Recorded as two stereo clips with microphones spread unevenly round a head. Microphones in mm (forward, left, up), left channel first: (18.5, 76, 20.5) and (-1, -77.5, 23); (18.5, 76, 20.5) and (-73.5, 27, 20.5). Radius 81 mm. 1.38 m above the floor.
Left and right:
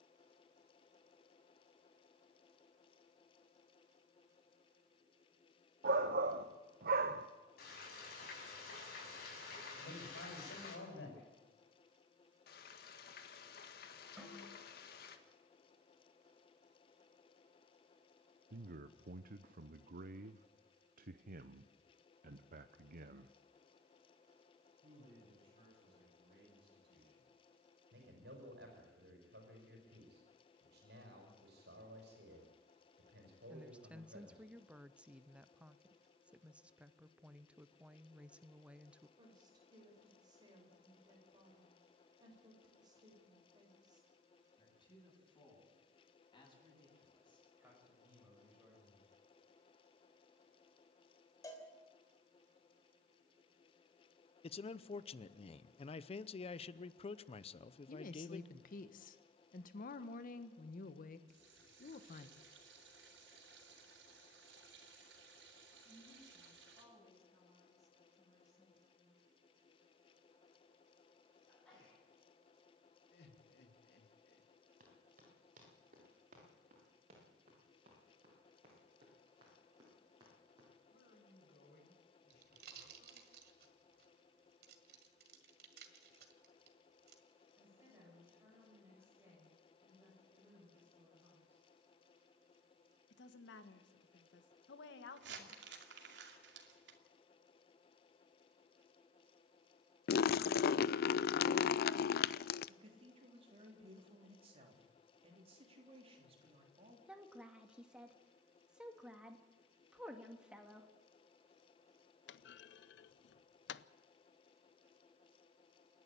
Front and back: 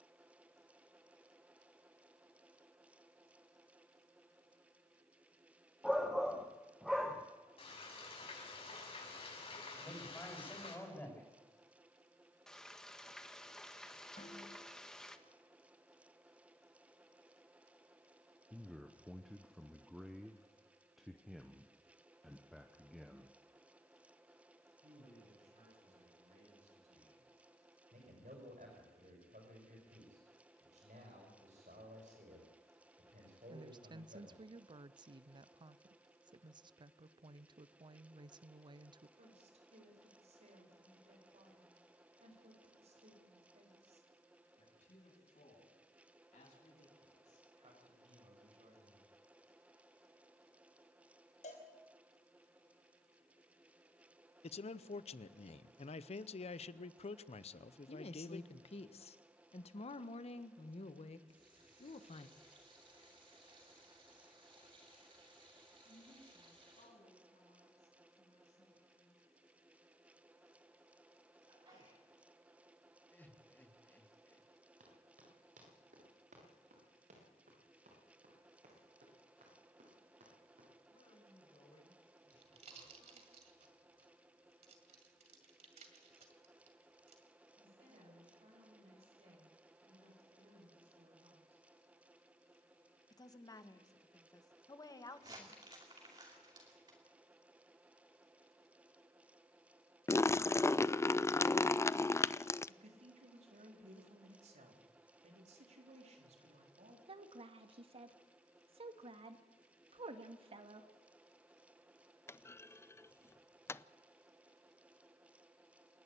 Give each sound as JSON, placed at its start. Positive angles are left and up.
{"t": 5.8, "sound": "a shout", "azimuth_deg": -65, "distance_m": 0.8}
{"t": 7.6, "sound": "frying", "azimuth_deg": 55, "distance_m": 7.0}
{"t": 9.8, "sound": "a man speaking", "azimuth_deg": 100, "distance_m": 6.5}
{"t": 12.5, "sound": "frying", "azimuth_deg": 110, "distance_m": 1.7}
{"t": 14.2, "sound": "a snare drum", "azimuth_deg": -5, "distance_m": 5.0}
{"t": 18.5, "sound": "a man speaking", "azimuth_deg": -65, "distance_m": 0.6}
{"t": 24.8, "sound": "a man speaking", "azimuth_deg": -160, "distance_m": 9.0}
{"t": 27.9, "sound": "a man speaking", "azimuth_deg": -120, "distance_m": 5.5}
{"t": 33.5, "sound": "a woman speaking", "azimuth_deg": 180, "distance_m": 0.5}
{"t": 39.2, "sound": "a woman speaking", "azimuth_deg": -165, "distance_m": 5.0}
{"t": 44.6, "sound": "a man speaking", "azimuth_deg": 20, "distance_m": 8.0}
{"t": 47.6, "sound": "a man speaking", "azimuth_deg": -175, "distance_m": 7.5}
{"t": 51.4, "sound": "a cowbell", "azimuth_deg": 10, "distance_m": 3.5}
{"t": 54.4, "sound": "a man speaking", "azimuth_deg": 30, "distance_m": 0.7}
{"t": 57.9, "sound": "a woman speaking", "azimuth_deg": 45, "distance_m": 1.3}
{"t": 61.3, "sound": "a running tap", "azimuth_deg": -95, "distance_m": 4.0}
{"t": 65.8, "sound": "a woman speaking", "azimuth_deg": 15, "distance_m": 8.0}
{"t": 71.5, "sound": "a sneeze", "azimuth_deg": 165, "distance_m": 9.5}
{"t": 73.1, "sound": "laughter", "azimuth_deg": 100, "distance_m": 2.0}
{"t": 74.8, "sound": "running footsteps", "azimuth_deg": -145, "distance_m": 10.0}
{"t": 80.9, "sound": "a man speaking", "azimuth_deg": 55, "distance_m": 6.5}
{"t": 82.3, "sound": "a pop", "azimuth_deg": -120, "distance_m": 2.0}
{"t": 87.6, "sound": "a woman speaking", "azimuth_deg": -175, "distance_m": 8.5}
{"t": 93.1, "sound": "a woman speaking", "azimuth_deg": 80, "distance_m": 1.6}
{"t": 95.2, "sound": "crumpling", "azimuth_deg": -85, "distance_m": 2.5}
{"t": 100.1, "sound": "a splash", "azimuth_deg": 90, "distance_m": 0.5}
{"t": 102.7, "sound": "a man speaking", "azimuth_deg": -155, "distance_m": 3.5}
{"t": 107.1, "sound": "a woman speaking", "azimuth_deg": 180, "distance_m": 1.8}
{"t": 112.3, "sound": "a clunk", "azimuth_deg": 95, "distance_m": 0.5}